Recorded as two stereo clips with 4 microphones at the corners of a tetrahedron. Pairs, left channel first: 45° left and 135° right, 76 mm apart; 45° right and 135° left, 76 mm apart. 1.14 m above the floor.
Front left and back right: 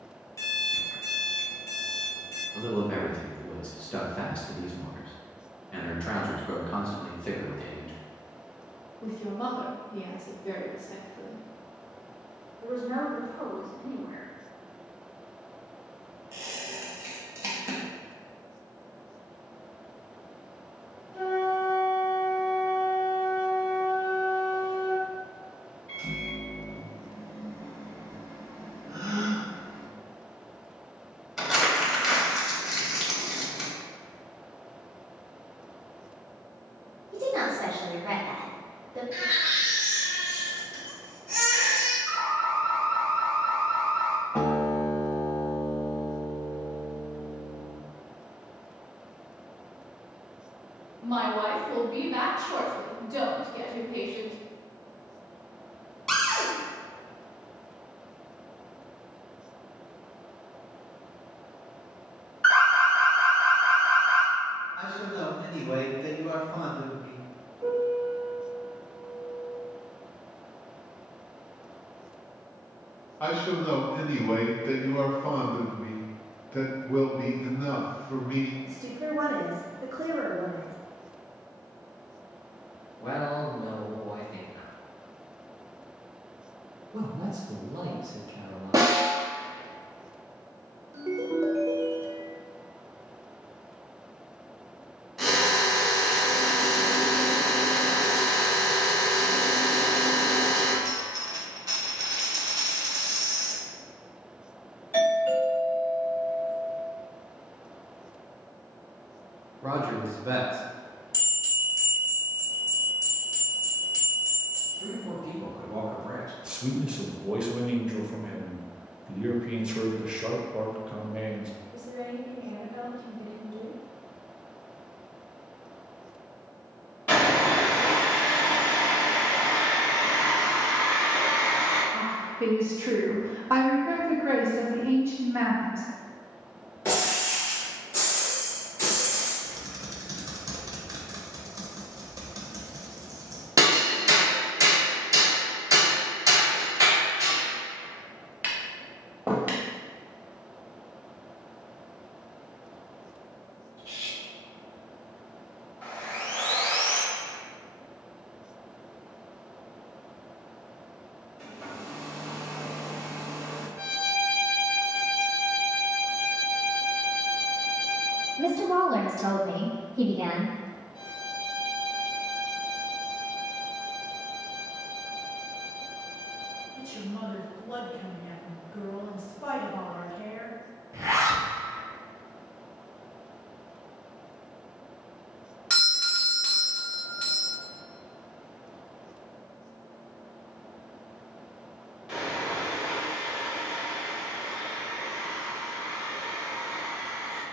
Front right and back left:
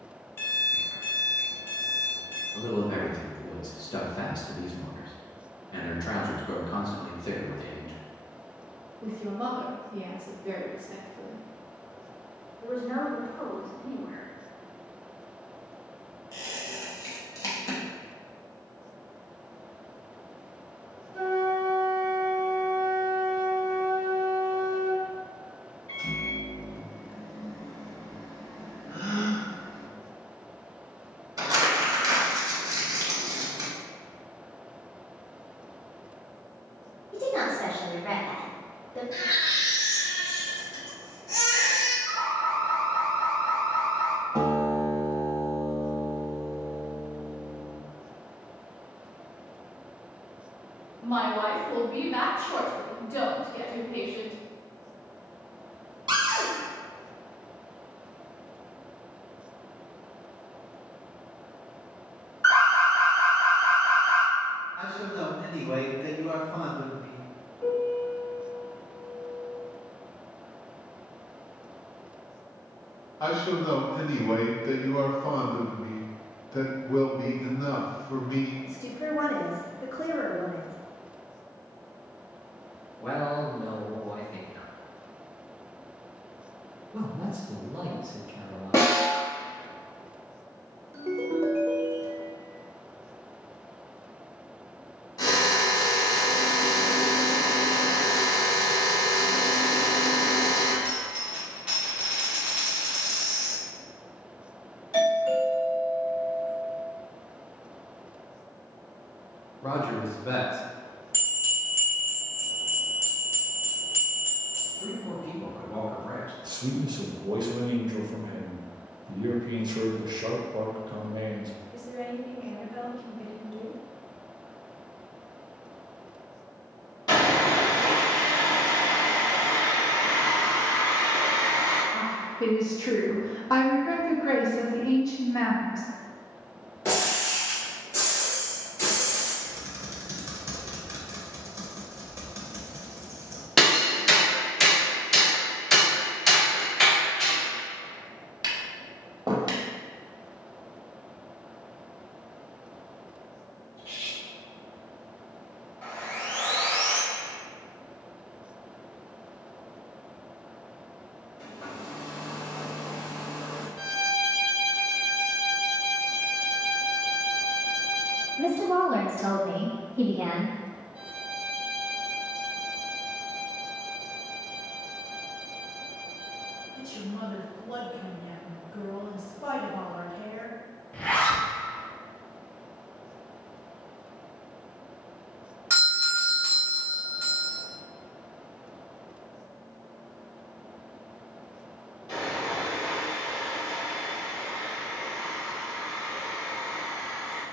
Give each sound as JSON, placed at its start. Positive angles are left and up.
{"t": 0.4, "sound": "an alarm clock", "azimuth_deg": 10, "distance_m": 0.7}
{"t": 2.5, "sound": "a man speaking", "azimuth_deg": -30, "distance_m": 1.0}
{"t": 9.0, "sound": "a woman speaking", "azimuth_deg": 85, "distance_m": 0.7}
{"t": 12.6, "sound": "a woman speaking", "azimuth_deg": -115, "distance_m": 1.0}
{"t": 16.3, "sound": "a squeak", "azimuth_deg": -85, "distance_m": 0.7}
{"t": 21.1, "sound": "a flute", "azimuth_deg": -55, "distance_m": 1.7}
{"t": 25.9, "sound": "a microwave", "azimuth_deg": -25, "distance_m": 1.7}
{"t": 28.9, "sound": "a gasp", "azimuth_deg": -105, "distance_m": 0.8}
{"t": 31.4, "sound": "crumpling", "azimuth_deg": 135, "distance_m": 0.7}
{"t": 37.1, "sound": "a woman speaking", "azimuth_deg": -110, "distance_m": 0.8}
{"t": 39.1, "sound": "a baby crying", "azimuth_deg": -65, "distance_m": 1.6}
{"t": 42.1, "sound": "an alarm", "azimuth_deg": -35, "distance_m": 1.4}
{"t": 44.4, "sound": "a guitar", "azimuth_deg": 100, "distance_m": 1.0}
{"t": 51.0, "sound": "a woman speaking", "azimuth_deg": -100, "distance_m": 1.1}
{"t": 56.1, "sound": "a cupboard door", "azimuth_deg": 130, "distance_m": 0.5}
{"t": 62.4, "sound": "an alarm", "azimuth_deg": -25, "distance_m": 0.8}
{"t": 64.8, "sound": "a man speaking", "azimuth_deg": 20, "distance_m": 1.4}
{"t": 67.6, "sound": "a piano", "azimuth_deg": -105, "distance_m": 0.7}
{"t": 73.2, "sound": "a man speaking", "azimuth_deg": -25, "distance_m": 1.0}
{"t": 78.7, "sound": "a woman speaking", "azimuth_deg": -95, "distance_m": 0.7}
{"t": 83.0, "sound": "a man speaking", "azimuth_deg": 30, "distance_m": 1.1}
{"t": 86.9, "sound": "a man speaking", "azimuth_deg": -155, "distance_m": 0.6}
{"t": 88.7, "sound": "a snare drum", "azimuth_deg": -95, "distance_m": 0.8}
{"t": 90.9, "sound": "a ringtone", "azimuth_deg": -175, "distance_m": 0.5}
{"t": 95.2, "sound": "a drill", "azimuth_deg": -45, "distance_m": 0.6}
{"t": 100.8, "sound": "a dropped coin", "azimuth_deg": -150, "distance_m": 0.9}
{"t": 104.9, "sound": "a doorbell", "azimuth_deg": -20, "distance_m": 1.9}
{"t": 109.6, "sound": "a man speaking", "azimuth_deg": -90, "distance_m": 0.6}
{"t": 111.1, "sound": "a bell", "azimuth_deg": 10, "distance_m": 0.7}
{"t": 114.8, "sound": "a man speaking", "azimuth_deg": -105, "distance_m": 0.7}
{"t": 116.4, "sound": "a man speaking", "azimuth_deg": 145, "distance_m": 0.5}
{"t": 121.7, "sound": "a woman speaking", "azimuth_deg": -135, "distance_m": 0.7}
{"t": 127.1, "sound": "sawing", "azimuth_deg": -20, "distance_m": 1.8}
{"t": 131.9, "sound": "a woman speaking", "azimuth_deg": -80, "distance_m": 0.8}
{"t": 136.8, "sound": "breaking glass", "azimuth_deg": -10, "distance_m": 1.8}
{"t": 139.4, "sound": "typing on a keyboard", "azimuth_deg": -175, "distance_m": 0.5}
{"t": 143.6, "sound": "hammering", "azimuth_deg": -125, "distance_m": 0.6}
{"t": 148.4, "sound": "tapping", "azimuth_deg": 155, "distance_m": 0.5}
{"t": 153.8, "sound": "cutlery clinking", "azimuth_deg": -90, "distance_m": 1.2}
{"t": 155.8, "sound": "sawing", "azimuth_deg": -5, "distance_m": 0.7}
{"t": 161.4, "sound": "a hair dryer", "azimuth_deg": -40, "distance_m": 1.1}
{"t": 163.8, "sound": "a violin", "azimuth_deg": -145, "distance_m": 0.9}
{"t": 168.4, "sound": "a woman speaking", "azimuth_deg": -175, "distance_m": 0.7}
{"t": 170.9, "sound": "a violin", "azimuth_deg": 60, "distance_m": 0.6}
{"t": 176.8, "sound": "a woman speaking", "azimuth_deg": -20, "distance_m": 1.2}
{"t": 180.9, "sound": "a zipper", "azimuth_deg": -110, "distance_m": 0.5}
{"t": 185.7, "sound": "a doorbell", "azimuth_deg": 115, "distance_m": 0.6}
{"t": 192.1, "sound": "sawing", "azimuth_deg": -50, "distance_m": 1.9}